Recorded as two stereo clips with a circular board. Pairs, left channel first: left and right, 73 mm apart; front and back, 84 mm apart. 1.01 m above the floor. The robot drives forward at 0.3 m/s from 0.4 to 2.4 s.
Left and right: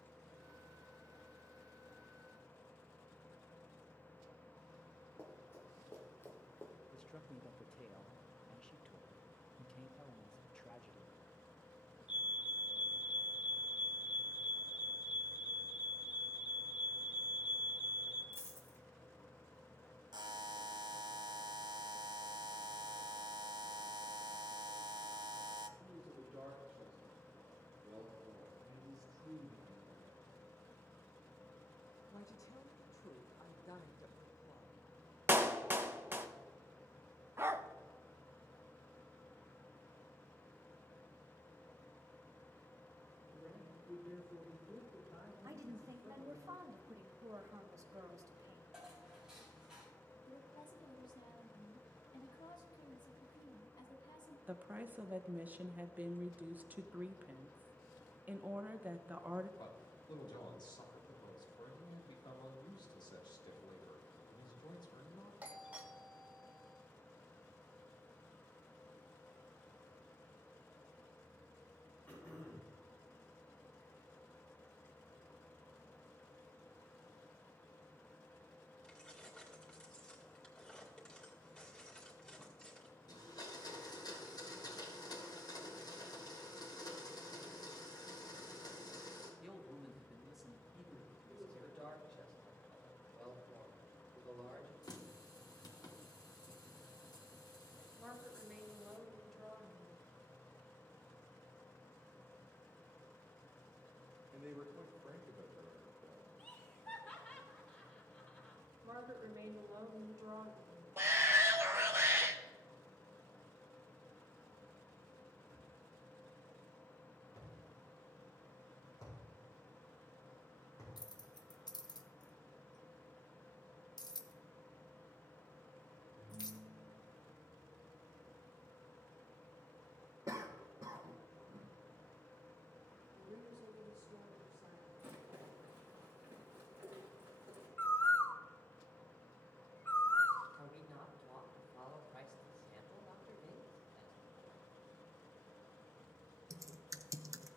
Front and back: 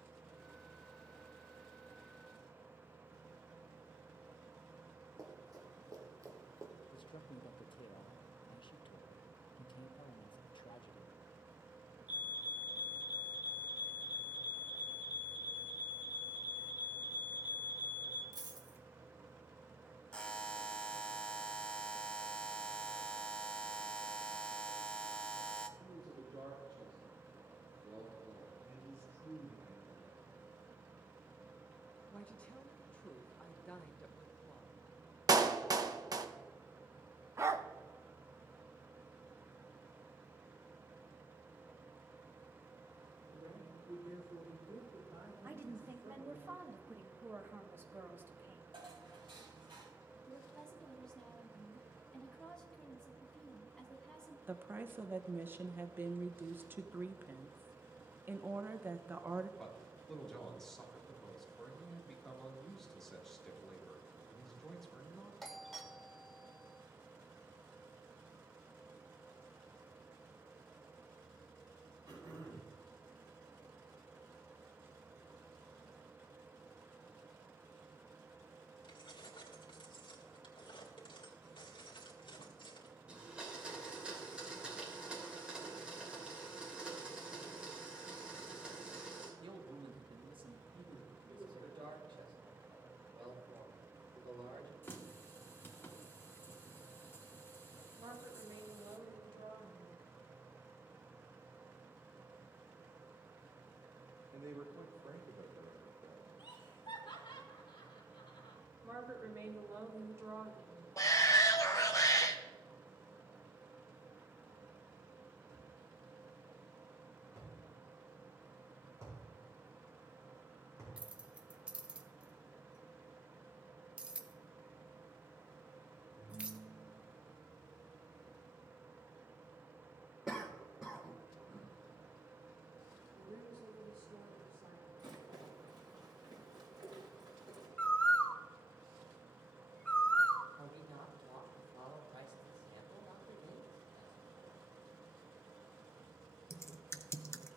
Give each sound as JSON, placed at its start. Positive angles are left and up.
{"t": 5.2, "sound": "running footsteps", "azimuth_deg": 140, "distance_m": 2.0}
{"t": 6.9, "sound": "a man speaking", "azimuth_deg": 10, "distance_m": 0.6}
{"t": 12.1, "sound": "a fire alarm", "azimuth_deg": -140, "distance_m": 1.1}
{"t": 18.3, "sound": "a dropped coin", "azimuth_deg": -145, "distance_m": 1.3}
{"t": 20.1, "sound": "a buzzer", "azimuth_deg": -75, "distance_m": 0.7}
{"t": 25.8, "sound": "a man speaking", "azimuth_deg": -170, "distance_m": 3.0}
{"t": 28.6, "sound": "a man speaking", "azimuth_deg": -125, "distance_m": 4.0}
{"t": 32.1, "sound": "a woman speaking", "azimuth_deg": 70, "distance_m": 0.7}
{"t": 35.3, "sound": "a clap", "azimuth_deg": -150, "distance_m": 0.8}
{"t": 37.4, "sound": "a dog barking", "azimuth_deg": -135, "distance_m": 0.5}
{"t": 43.3, "sound": "a woman speaking", "azimuth_deg": 160, "distance_m": 3.0}
{"t": 45.4, "sound": "a woman speaking", "azimuth_deg": -125, "distance_m": 1.1}
{"t": 48.7, "sound": "dishes clattering", "azimuth_deg": -170, "distance_m": 4.0}
{"t": 50.2, "sound": "a woman speaking", "azimuth_deg": 80, "distance_m": 1.7}
{"t": 54.5, "sound": "a woman speaking", "azimuth_deg": -135, "distance_m": 0.6}
{"t": 59.6, "sound": "a man speaking", "azimuth_deg": 85, "distance_m": 2.0}
{"t": 65.4, "sound": "a doorbell", "azimuth_deg": -85, "distance_m": 1.2}
{"t": 72.1, "sound": "throat clearing", "azimuth_deg": 150, "distance_m": 4.0}
{"t": 78.8, "sound": "keys jangling", "azimuth_deg": 10, "distance_m": 2.0}
{"t": 83.1, "sound": "a blender", "azimuth_deg": 100, "distance_m": 3.0}
{"t": 89.4, "sound": "a man speaking", "azimuth_deg": -175, "distance_m": 1.4}
{"t": 91.3, "sound": "a man speaking", "azimuth_deg": 165, "distance_m": 4.5}
{"t": 94.8, "sound": "a running tap", "azimuth_deg": 65, "distance_m": 1.4}
{"t": 98.0, "sound": "a woman speaking", "azimuth_deg": 175, "distance_m": 1.8}
{"t": 104.3, "sound": "a man speaking", "azimuth_deg": -160, "distance_m": 0.8}
{"t": 106.4, "sound": "laughter", "azimuth_deg": 25, "distance_m": 3.0}
{"t": 108.8, "sound": "a woman speaking", "azimuth_deg": -125, "distance_m": 2.0}
{"t": 111.0, "sound": "a shout", "azimuth_deg": -40, "distance_m": 0.5}
{"t": 115.5, "sound": "a thud", "azimuth_deg": 125, "distance_m": 4.5}
{"t": 121.0, "sound": "keys jangling", "azimuth_deg": 105, "distance_m": 0.7}
{"t": 126.2, "sound": "a ringtone", "azimuth_deg": -120, "distance_m": 4.0}
{"t": 130.3, "sound": "a cough", "azimuth_deg": -95, "distance_m": 1.1}
{"t": 133.2, "sound": "a woman speaking", "azimuth_deg": -150, "distance_m": 1.6}
{"t": 135.0, "sound": "a rattle", "azimuth_deg": -150, "distance_m": 4.5}
{"t": 137.8, "sound": "a bird", "azimuth_deg": 60, "distance_m": 0.5}
{"t": 140.6, "sound": "a man speaking", "azimuth_deg": 165, "distance_m": 3.0}
{"t": 146.5, "sound": "typing on a keyboard", "azimuth_deg": -55, "distance_m": 0.6}